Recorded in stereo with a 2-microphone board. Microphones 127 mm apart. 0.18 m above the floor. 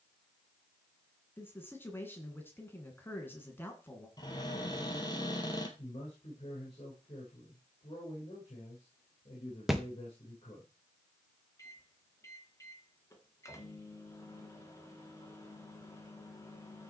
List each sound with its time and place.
1.4 s a man speaking: 15° left (ahead or behind), 2 m
4.2 s a cupboard door: 35° left (ahead or behind), 1.9 m
5.8 s a man speaking: 45° left (ahead or behind), 5.5 m
9.7 s a thud: centre (ahead or behind), 1.5 m
11.6 s a microwave: 25° left (ahead or behind), 2 m